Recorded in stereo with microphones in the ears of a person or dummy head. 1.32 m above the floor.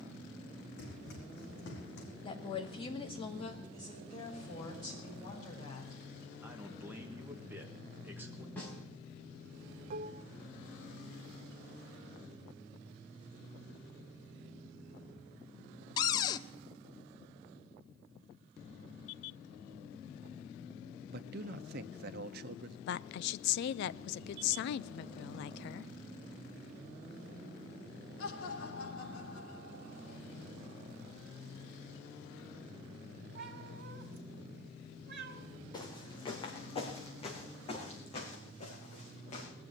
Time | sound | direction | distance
0.8 | running footsteps | 65° left (ahead or behind) | 5 m
2.2 | a woman speaking | 30° left (ahead or behind) | 2 m
3.7 | a woman speaking | 25° left (ahead or behind) | 6 m
6.4 | a man speaking | 10° right (ahead or behind) | 1.2 m
8.6 | a snare drum | 10° left (ahead or behind) | 4.5 m
9.9 | dishes clattering | 45° right (ahead or behind) | 0.7 m
16.0 | a cupboard door | 20° left (ahead or behind) | 0.7 m
21.1 | a man speaking | 65° right (ahead or behind) | 1.0 m
22.9 | a woman speaking | 65° left (ahead or behind) | 0.6 m
28.2 | laughter | 85° left | 3 m
33.4 | a cat meowing | 55° right (ahead or behind) | 2.0 m
35.7 | footsteps | 25° left (ahead or behind) | 2.5 m